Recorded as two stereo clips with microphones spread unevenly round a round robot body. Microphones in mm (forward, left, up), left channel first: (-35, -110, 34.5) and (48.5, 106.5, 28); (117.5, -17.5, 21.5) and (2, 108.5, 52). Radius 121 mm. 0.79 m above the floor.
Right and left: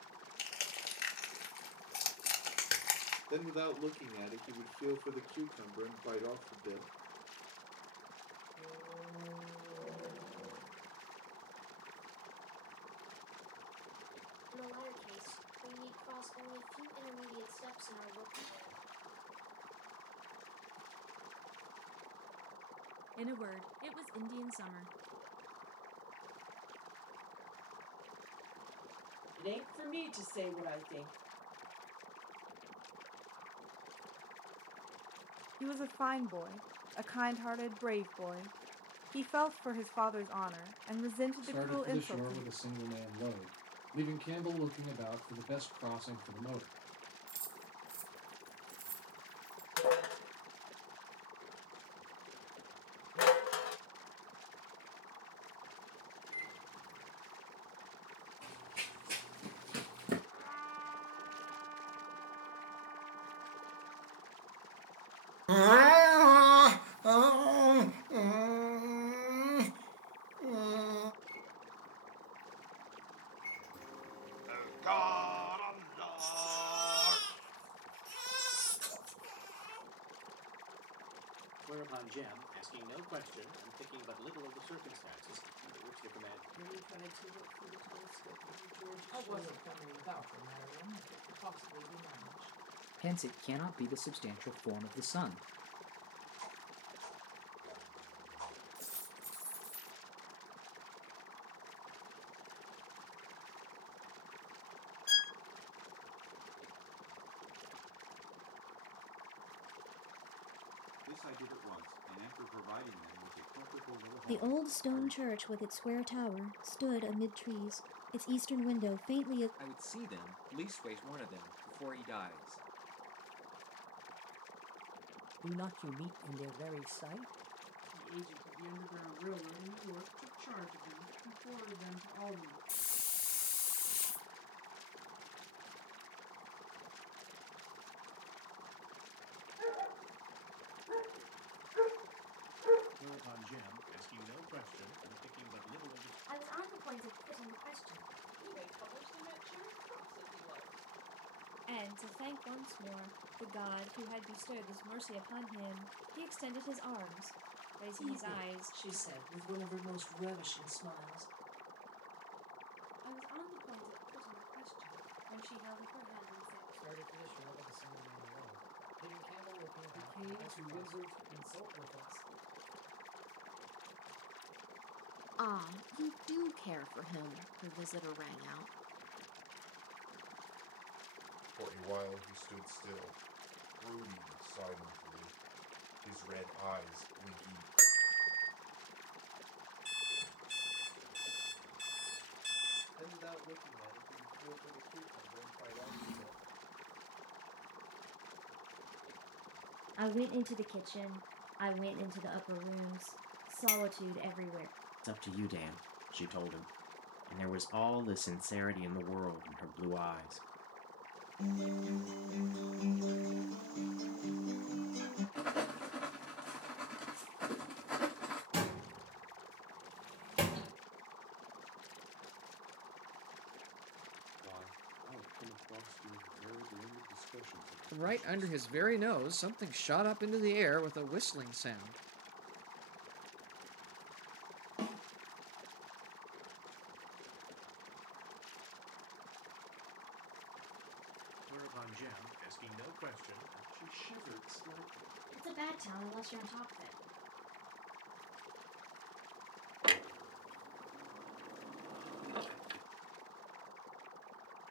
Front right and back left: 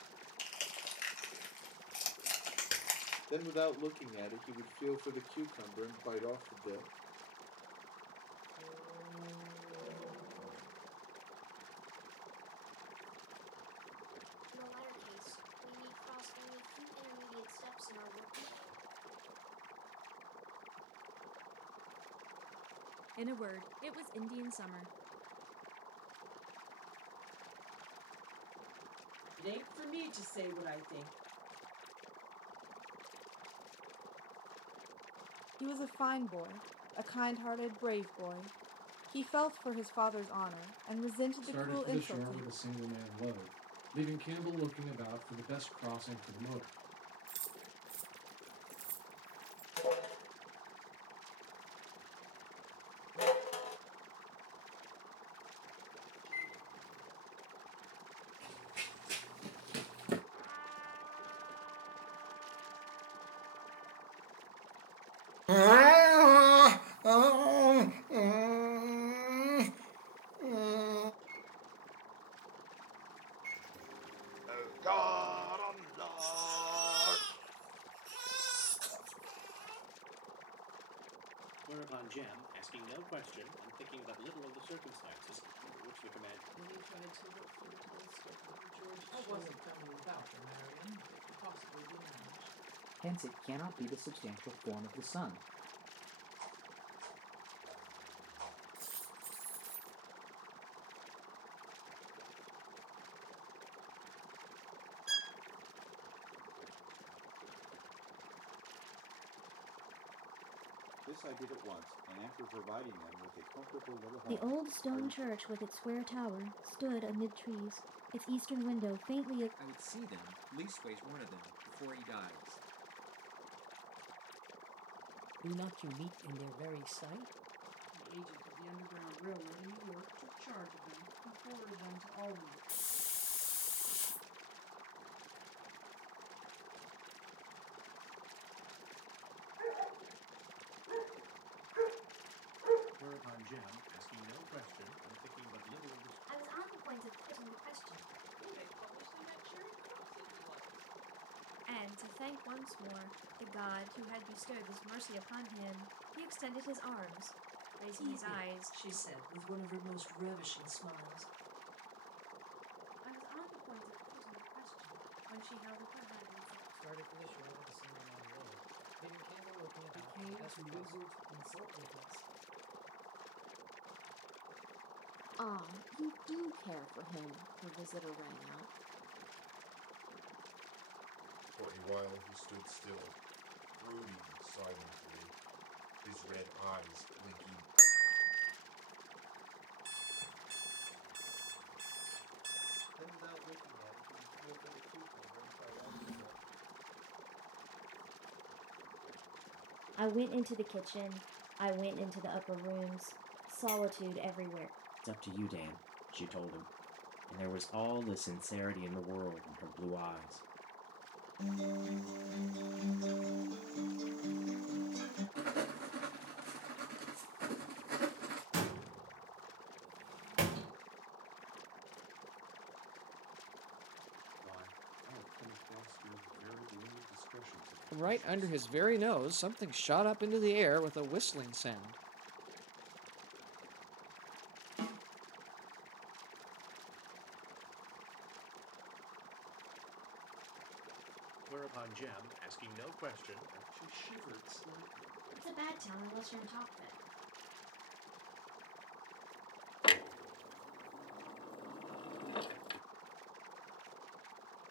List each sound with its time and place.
0.4 s crushing: 70° right, 1.3 m
3.3 s a man speaking: 5° left, 1.8 m
8.6 s a squeak: 150° left, 4.5 m
14.5 s a woman speaking: 150° left, 3 m
18.3 s a gunshot: 125° left, 4 m
23.2 s a woman speaking: 100° left, 0.5 m
29.4 s a woman speaking: 130° left, 3 m
35.6 s a woman speaking: 10° right, 0.7 m
41.4 s a man speaking: 130° left, 2 m
47.3 s keys jangling: 125° left, 0.7 m
49.8 s dishes clattering: 90° right, 0.6 m
56.3 s a microwave: 5° right, 2 m
58.4 s running footsteps: 125° left, 3.5 m; by 60.2 s 120° left, 1.3 m
60.3 s a trumpet: 150° left, 4.5 m
65.5 s crying: 100° left, 0.6 m
71.2 s a microwave: 150° left, 3.5 m
74.5 s singing: 70° left, 0.9 m
76.2 s a baby crying: 115° left, 3.5 m
81.7 s a man speaking: 5° right, 1.8 m
86.6 s a woman speaking: 150° left, 4 m
89.1 s a woman speaking: 135° left, 4 m
93.0 s a man speaking: 140° right, 0.5 m
96.4 s a whoosh: 110° left, 3 m
98.8 s a dropped coin: 145° left, 3.5 m
105.1 s a violin: 125° right, 0.5 m
111.1 s a man speaking: 70° left, 1.4 m
114.3 s a woman speaking: 135° right, 0.5 m
119.6 s a man speaking: 160° left, 0.9 m
125.4 s a man speaking: 140° left, 0.6 m
127.9 s a woman speaking: 75° right, 1.9 m
132.7 s a hiss: 60° right, 1.3 m
139.6 s a dog barking: 130° left, 4.5 m
143.0 s a man speaking: 125° left, 1.8 m
146.3 s a woman speaking: 150° left, 3.5 m
148.4 s a woman speaking: 145° left, 3 m
151.7 s a woman speaking: 135° left, 1.0 m
158.0 s a woman speaking: 130° left, 4 m
163.0 s a woman speaking: 135° left, 2 m
166.7 s a man speaking: 120° left, 4 m
169.9 s a man speaking: 120° left, 3.5 m
175.4 s a woman speaking: 100° right, 0.6 m
181.6 s a man speaking: 150° left, 3 m
187.8 s a bell: 150° left, 1.5 m
189.8 s an alarm clock: 130° left, 1.3 m
193.0 s a man speaking: 150° left, 3 m
195.7 s a drawer: 90° right, 0.7 m
200.0 s a woman speaking: 85° left, 0.8 m
203.7 s a clink: 110° right, 0.6 m
205.0 s a man speaking: 85° right, 0.8 m
211.4 s a guitar: 130° left, 4 m
215.3 s writing: 150° left, 1.5 m
218.5 s a door slam: 135° left, 1.9 m
224.4 s a man speaking: 135° left, 1.5 m
227.9 s a man speaking: 80° left, 0.5 m
234.8 s a snare drum: 145° left, 1.9 m
241.5 s a man speaking: 30° left, 1.6 m
243.7 s a woman speaking: 125° left, 2.5 m
245.3 s a woman speaking: 125° left, 2 m
249.8 s a clunk: straight ahead, 0.5 m